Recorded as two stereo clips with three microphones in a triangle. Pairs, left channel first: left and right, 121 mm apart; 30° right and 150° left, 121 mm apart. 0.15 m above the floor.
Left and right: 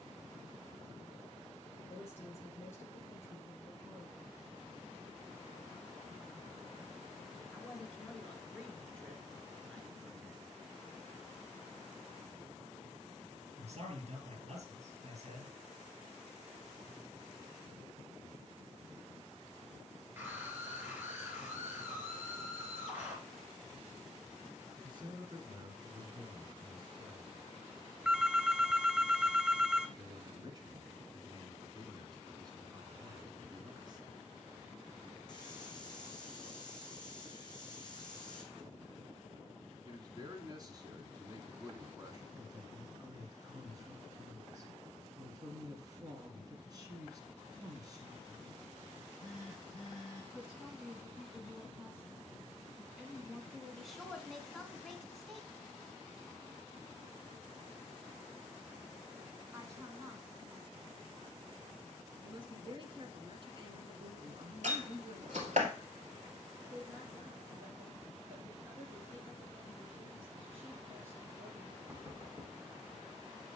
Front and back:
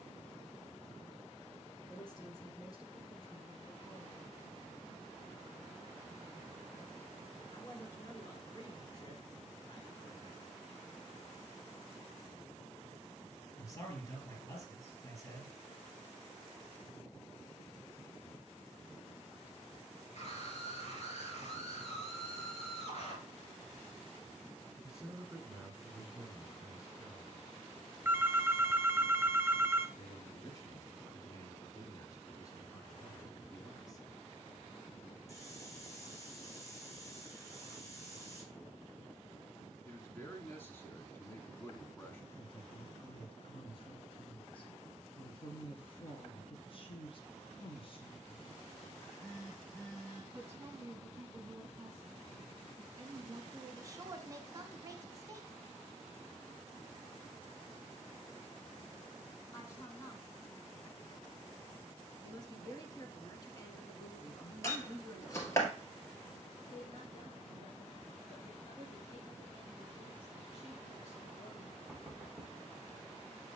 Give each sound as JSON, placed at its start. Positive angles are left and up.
{"t": 1.8, "sound": "a woman speaking", "azimuth_deg": 20, "distance_m": 2.5}
{"t": 7.5, "sound": "a man speaking", "azimuth_deg": 10, "distance_m": 2.5}
{"t": 13.6, "sound": "a man speaking", "azimuth_deg": -90, "distance_m": 3.0}
{"t": 20.2, "sound": "a scream", "azimuth_deg": -15, "distance_m": 3.0}
{"t": 24.8, "sound": "a man speaking", "azimuth_deg": -125, "distance_m": 2.0}
{"t": 28.1, "sound": "a phone ringing", "azimuth_deg": -165, "distance_m": 0.6}
{"t": 30.0, "sound": "a man speaking", "azimuth_deg": -65, "distance_m": 1.6}
{"t": 35.3, "sound": "a hiss", "azimuth_deg": 35, "distance_m": 1.7}
{"t": 39.9, "sound": "a man speaking", "azimuth_deg": -90, "distance_m": 1.2}
{"t": 42.4, "sound": "a woman speaking", "azimuth_deg": -40, "distance_m": 1.8}
{"t": 48.9, "sound": "a phone buzzing", "azimuth_deg": 40, "distance_m": 3.5}
{"t": 50.3, "sound": "a woman speaking", "azimuth_deg": -170, "distance_m": 1.7}
{"t": 53.5, "sound": "a woman speaking", "azimuth_deg": 180, "distance_m": 1.2}
{"t": 59.5, "sound": "a woman speaking", "azimuth_deg": -60, "distance_m": 1.8}
{"t": 62.2, "sound": "a woman speaking", "azimuth_deg": -75, "distance_m": 1.5}
{"t": 64.6, "sound": "a door slam", "azimuth_deg": -95, "distance_m": 1.9}
{"t": 66.6, "sound": "a woman speaking", "azimuth_deg": -40, "distance_m": 1.9}
{"t": 71.9, "sound": "knocking", "azimuth_deg": -125, "distance_m": 1.5}